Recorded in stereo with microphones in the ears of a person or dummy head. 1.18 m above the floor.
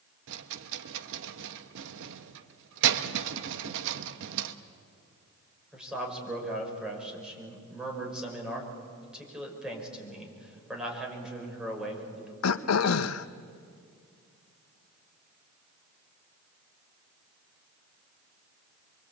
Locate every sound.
0.3 s a rattle: 70° right (ahead or behind), 1.2 m
5.7 s a man speaking: centre (ahead or behind), 6 m
12.4 s throat clearing: 75° left (ahead or behind), 0.7 m